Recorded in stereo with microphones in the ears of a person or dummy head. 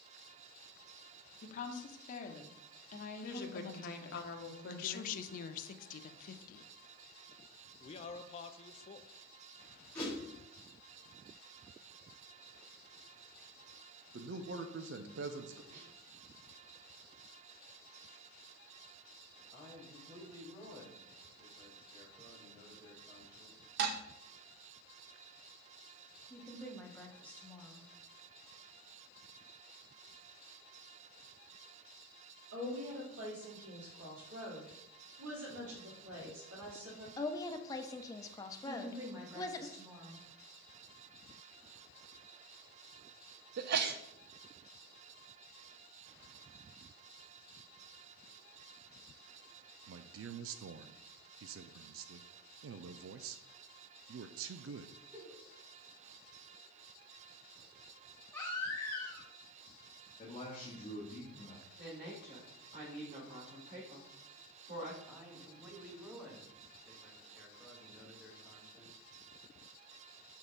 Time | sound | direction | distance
1.4 | a woman speaking | 50° left (ahead or behind) | 1.1 m
3.2 | a woman speaking | 60° left (ahead or behind) | 1.1 m
4.7 | a woman speaking | 50° left (ahead or behind) | 0.6 m
7.8 | a man speaking | 35° left (ahead or behind) | 0.5 m
9.9 | a whoosh | 10° left (ahead or behind) | 2.5 m
14.1 | a man speaking | 60° right (ahead or behind) | 0.8 m
15.7 | a snare drum | 50° right (ahead or behind) | 3 m
19.5 | a man speaking | 30° right (ahead or behind) | 3.5 m
23.8 | dishes clattering | 60° right (ahead or behind) | 0.8 m
26.3 | a woman speaking | 10° left (ahead or behind) | 1.3 m
32.5 | a woman speaking | 90° right | 3 m
37.2 | a woman speaking | 20° left (ahead or behind) | 0.7 m
38.7 | a woman speaking | 15° right (ahead or behind) | 1.8 m
43.6 | a sneeze | 60° right (ahead or behind) | 0.6 m
49.9 | a man speaking | 70° right (ahead or behind) | 0.5 m
55.1 | a giggle | 15° right (ahead or behind) | 1.9 m
58.3 | a baby crying | 15° left (ahead or behind) | 1.4 m
60.2 | a man speaking | 30° left (ahead or behind) | 1.9 m
61.8 | a woman speaking | 60° right (ahead or behind) | 4 m
65.1 | a man speaking | 5° right (ahead or behind) | 1.8 m